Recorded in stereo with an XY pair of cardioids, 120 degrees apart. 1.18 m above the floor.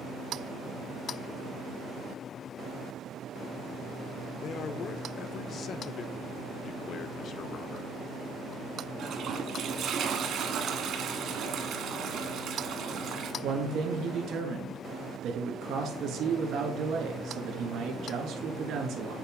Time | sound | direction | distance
4.4 | a man speaking | 55° left | 0.6 m
9.0 | a toilet flushing | 60° right | 1.4 m
13.4 | a man speaking | 65° right | 1.7 m